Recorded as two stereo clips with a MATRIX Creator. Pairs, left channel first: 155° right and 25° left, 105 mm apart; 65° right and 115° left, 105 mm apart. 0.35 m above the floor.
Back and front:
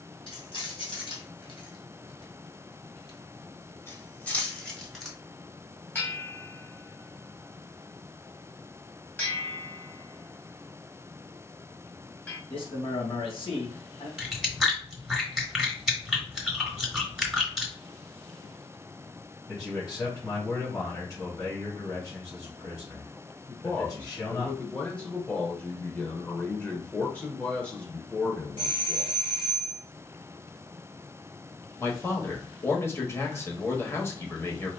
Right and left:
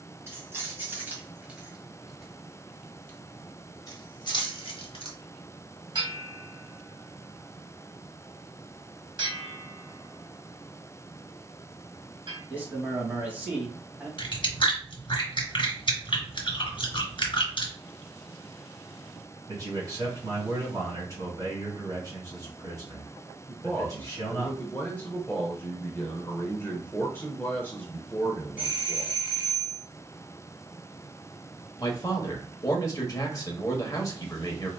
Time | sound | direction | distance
0.3 | keys jangling | 175° left | 1.9 m
6.0 | a bell | 140° left | 2 m
12.5 | a man speaking | 175° right | 2 m
14.2 | chewing | 65° right | 1.7 m
19.5 | a man speaking | 155° left | 2.5 m
23.5 | a man speaking | 105° right | 0.9 m
28.6 | a doorbell | 175° right | 2.5 m
31.8 | a man speaking | 105° right | 1.2 m